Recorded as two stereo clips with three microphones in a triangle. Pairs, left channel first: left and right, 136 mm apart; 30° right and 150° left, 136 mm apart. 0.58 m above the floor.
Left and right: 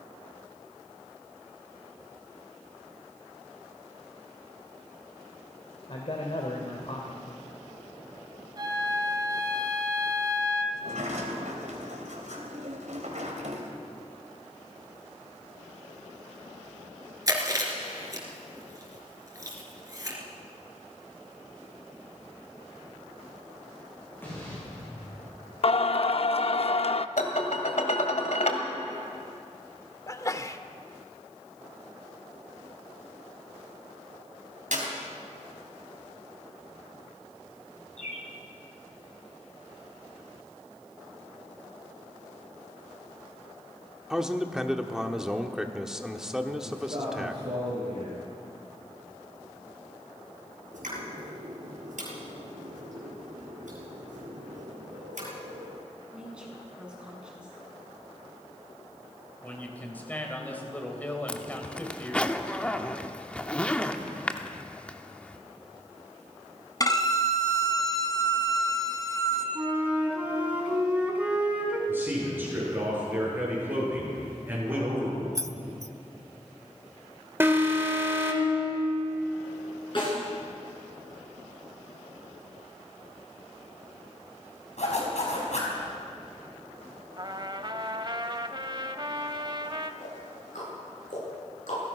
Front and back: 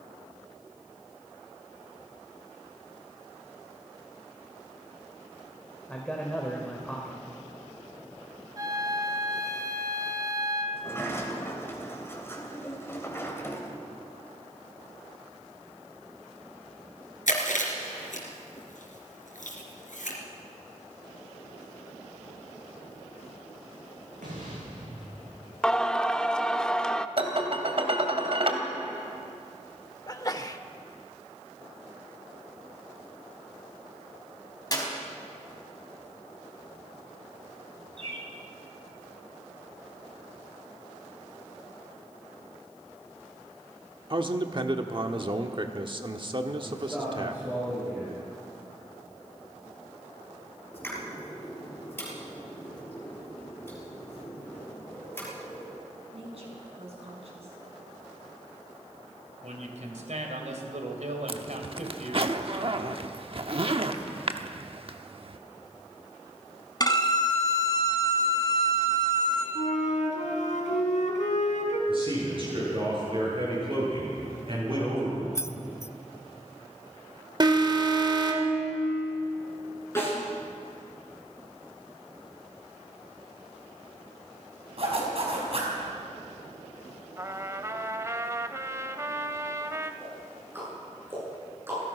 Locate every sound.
5.9 s a man speaking: 50° left, 2 m
8.6 s a flute: 145° right, 2.5 m
10.7 s a sliding door: 100° right, 3 m
17.3 s chewing: 25° right, 3.5 m
24.2 s an explosion: 165° left, 8 m
25.6 s singing: 55° left, 0.6 m
27.2 s dishes clattering: 110° left, 2.0 m
30.1 s a sneeze: 25° left, 1.3 m
34.7 s a clap: 90° right, 4 m
38.0 s a bird: 105° left, 3 m
44.1 s a man speaking: 175° right, 1.3 m
46.6 s a man speaking: 135° right, 10 m
50.7 s a pop: 105° right, 7 m
56.1 s a woman speaking: 175° right, 6.5 m
59.4 s a man speaking: 165° left, 3 m
61.3 s a zipper: 165° left, 1.0 m
66.8 s a violin: 30° left, 2.5 m
69.5 s a flute: 15° right, 3 m
71.9 s a man speaking: 165° right, 9.5 m
75.3 s keys jangling: 65° right, 0.7 m
77.4 s an alarm: 160° right, 2.5 m
80.0 s a snare drum: 40° left, 9 m
84.8 s a zipper: 115° left, 5 m
87.2 s a trumpet: 140° right, 1.0 m
90.0 s ticking: 80° left, 9 m